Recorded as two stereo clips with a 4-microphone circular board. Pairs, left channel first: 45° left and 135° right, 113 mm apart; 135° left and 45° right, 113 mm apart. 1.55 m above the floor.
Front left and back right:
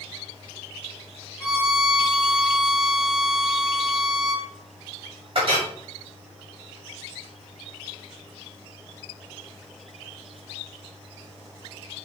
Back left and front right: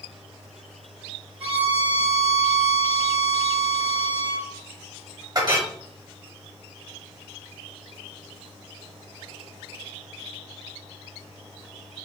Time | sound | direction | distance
1.4 | a violin | 40° right | 2 m
5.3 | a clink | 95° right | 1.8 m